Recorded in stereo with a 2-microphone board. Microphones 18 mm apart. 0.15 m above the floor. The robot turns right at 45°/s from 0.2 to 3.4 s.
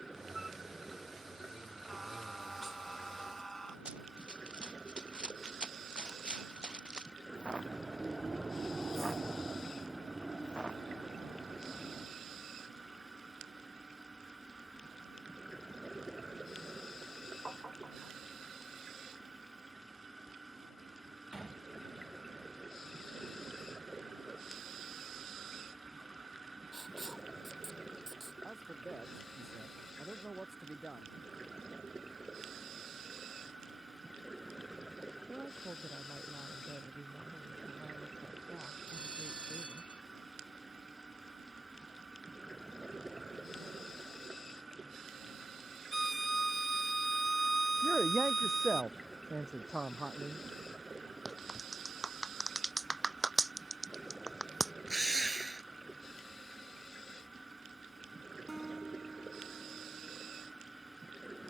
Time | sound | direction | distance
0.3 | a flute | 10° right (ahead or behind) | ?
1.9 | singing | 5° right (ahead or behind) | ?
3.9 | running footsteps | 55° right (ahead or behind) | ?
7.3 | footsteps | 70° right (ahead or behind) | ?
17.4 | tapping | 10° left (ahead or behind) | ?
21.3 | a gunshot | 45° right (ahead or behind) | ?
26.7 | writing | 25° right (ahead or behind) | ?
28.4 | a man speaking | 25° left (ahead or behind) | ?
35.3 | a woman speaking | 25° left (ahead or behind) | ?
38.9 | a bell | 85° right | ?
45.9 | a violin | 5° left (ahead or behind) | ?
47.8 | a man speaking | 10° right (ahead or behind) | ?
51.2 | a crack | centre (ahead or behind) | ?
54.9 | a drill | 25° left (ahead or behind) | ?
58.5 | a guitar | centre (ahead or behind) | ?